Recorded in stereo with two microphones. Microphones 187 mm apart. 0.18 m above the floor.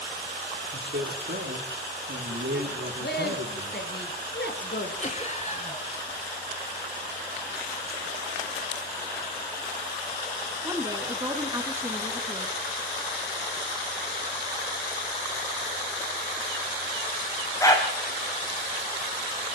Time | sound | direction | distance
0.7 | a man speaking | 65° right (ahead or behind) | 5 m
3.0 | a woman speaking | 60° left (ahead or behind) | 3.5 m
5.0 | laughter | 40° left (ahead or behind) | 3 m
10.6 | a woman speaking | 15° right (ahead or behind) | 2 m
17.6 | a dog barking | 20° left (ahead or behind) | 3.5 m